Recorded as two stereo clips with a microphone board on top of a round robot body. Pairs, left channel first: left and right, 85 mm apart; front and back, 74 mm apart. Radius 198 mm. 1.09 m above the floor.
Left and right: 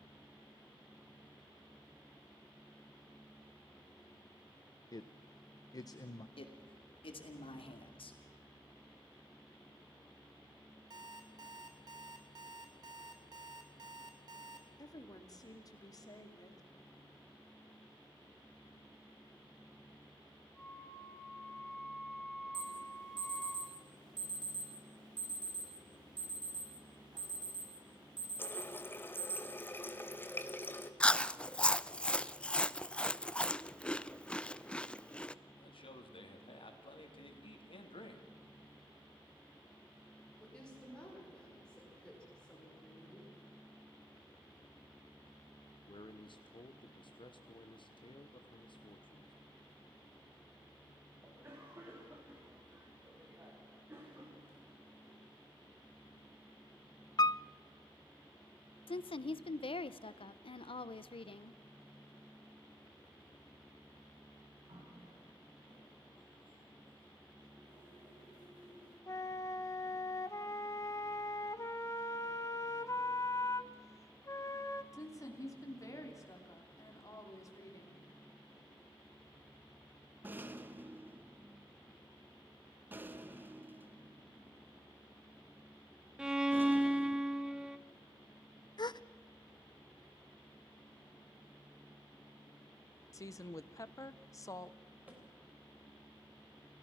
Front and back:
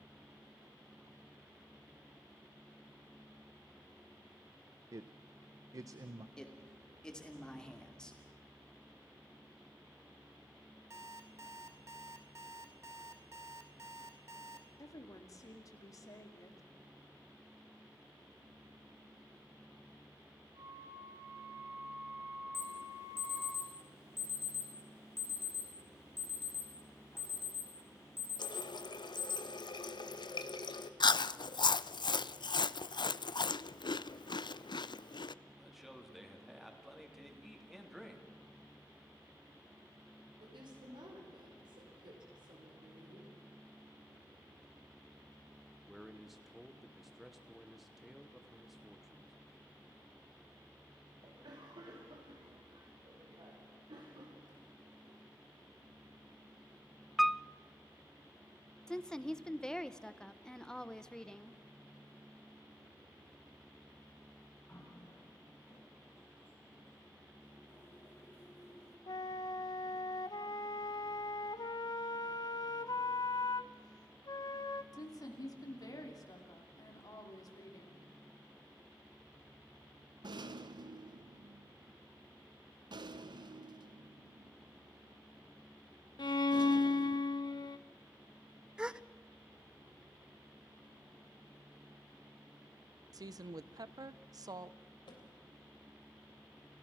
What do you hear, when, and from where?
4.9 s a man speaking: 135° left, 0.7 m
6.4 s a man speaking: 80° left, 3 m
10.9 s an alarm clock: 130° right, 0.6 m
14.8 s a woman speaking: 45° left, 2.5 m
20.6 s a flute: 170° left, 5 m
22.5 s an alarm: 55° right, 8.5 m
28.4 s a running tap: 25° left, 0.9 m
31.0 s chewing: 10° left, 0.6 m
35.6 s a man speaking: 90° left, 3.5 m
40.4 s a woman speaking: 170° left, 5.5 m
45.9 s a man speaking: 90° left, 1.4 m
51.2 s a cough: 155° right, 3 m
57.2 s a piano: 90° left, 0.6 m
58.9 s a woman speaking: 80° left, 0.8 m
64.7 s a running tap: 60° right, 7 m
69.1 s a flute: 35° left, 0.8 m
74.9 s a woman speaking: 35° left, 3 m
80.2 s a rattle: 160° right, 1.0 m
86.2 s a violin: 10° right, 1.1 m
88.8 s a gasp: 105° left, 0.7 m
93.1 s a woman speaking: 145° left, 0.7 m
95.1 s a thud: 15° right, 3 m